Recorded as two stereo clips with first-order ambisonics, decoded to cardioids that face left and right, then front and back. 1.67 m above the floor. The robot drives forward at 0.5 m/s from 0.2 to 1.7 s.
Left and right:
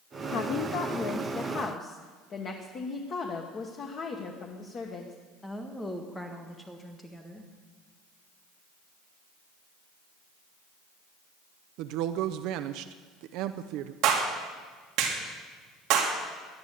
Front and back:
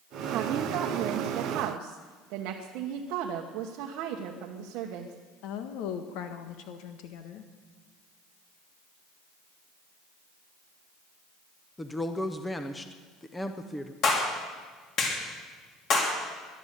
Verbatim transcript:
Having got her into the house, the next thing he thought of was to hide her from the servants. "Oh," cried all the children together. The Drilgos vanished. The amphitheater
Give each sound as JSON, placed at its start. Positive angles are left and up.
{"t": 0.3, "sound": "a woman speaking", "azimuth_deg": 125, "distance_m": 0.8}
{"t": 5.4, "sound": "a woman speaking", "azimuth_deg": 5, "distance_m": 1.4}
{"t": 11.8, "sound": "a woman speaking", "azimuth_deg": -85, "distance_m": 0.7}
{"t": 14.0, "sound": "a clap", "azimuth_deg": -55, "distance_m": 3.0}